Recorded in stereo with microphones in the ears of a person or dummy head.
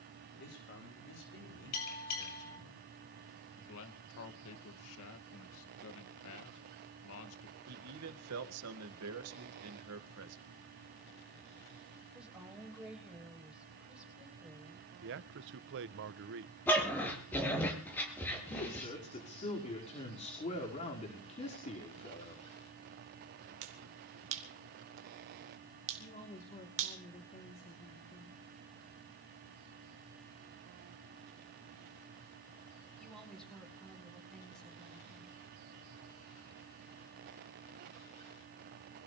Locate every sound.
0.3 s a man speaking: 50° left (ahead or behind), 6.5 m; by 2.7 s 60° left (ahead or behind), 10 m
1.7 s a bell: 45° left (ahead or behind), 8.5 m
3.6 s a man speaking: 75° left (ahead or behind), 2.5 m
7.7 s a man speaking: 75° right (ahead or behind), 2.5 m
12.1 s a woman speaking: 10° right (ahead or behind), 10 m
15.0 s a man speaking: 50° right (ahead or behind), 0.9 m
16.7 s a dog barking: 10° left (ahead or behind), 7 m
18.5 s a man speaking: 35° left (ahead or behind), 5.5 m
23.6 s a finger snap: 65° right (ahead or behind), 1.9 m
26.0 s a woman speaking: 35° left (ahead or behind), 3.5 m
33.0 s a woman speaking: 5° left (ahead or behind), 9 m